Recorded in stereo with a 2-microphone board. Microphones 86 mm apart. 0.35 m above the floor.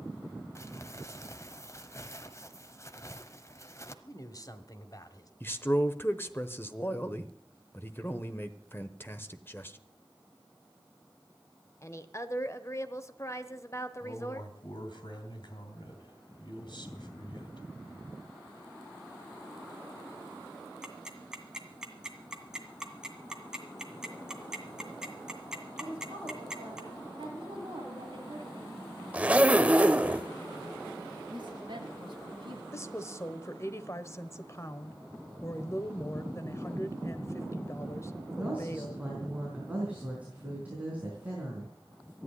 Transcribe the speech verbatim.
He knew something about it. He strove to express his loyalty, but he could only make fantastic gestures. Any other agreeable surprises about the resort? Oh, my poor friend and comrade, you'll suffer yet. This was sold for eighty-five cents a pound, or a little more than one hundred fifty dollars for a bale. Other sorts of food to those that fed on it.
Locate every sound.
0.6 s crumpling: 35° left (ahead or behind), 1.0 m
4.0 s a woman speaking: 40° left (ahead or behind), 1.5 m
5.4 s a man speaking: 25° left (ahead or behind), 0.9 m
11.8 s a woman speaking: 35° left (ahead or behind), 1.0 m
14.0 s a man speaking: 55° left (ahead or behind), 3 m
20.8 s ticking: 10° right (ahead or behind), 1.9 m
25.8 s a woman speaking: 60° right (ahead or behind), 7 m
29.1 s a zipper: 15° right (ahead or behind), 0.8 m
31.3 s a woman speaking: 60° right (ahead or behind), 1.9 m
32.7 s a woman speaking: 30° left (ahead or behind), 1.1 m
38.4 s a woman speaking: 15° right (ahead or behind), 4.5 m